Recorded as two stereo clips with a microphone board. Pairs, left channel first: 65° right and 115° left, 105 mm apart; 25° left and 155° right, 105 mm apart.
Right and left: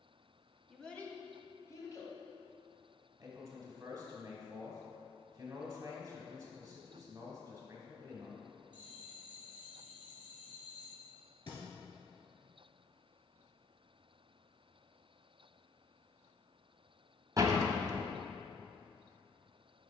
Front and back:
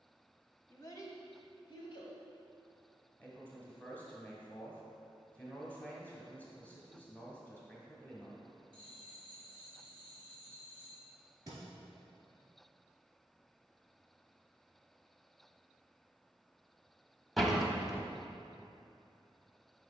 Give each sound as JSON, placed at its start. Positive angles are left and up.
{"t": 0.7, "sound": "a child speaking", "azimuth_deg": 20, "distance_m": 0.7}
{"t": 3.2, "sound": "a man speaking", "azimuth_deg": 85, "distance_m": 1.5}
{"t": 8.7, "sound": "a bell", "azimuth_deg": 170, "distance_m": 0.9}
{"t": 11.5, "sound": "a thud", "azimuth_deg": -105, "distance_m": 1.8}
{"t": 17.4, "sound": "a door slam", "azimuth_deg": 115, "distance_m": 0.7}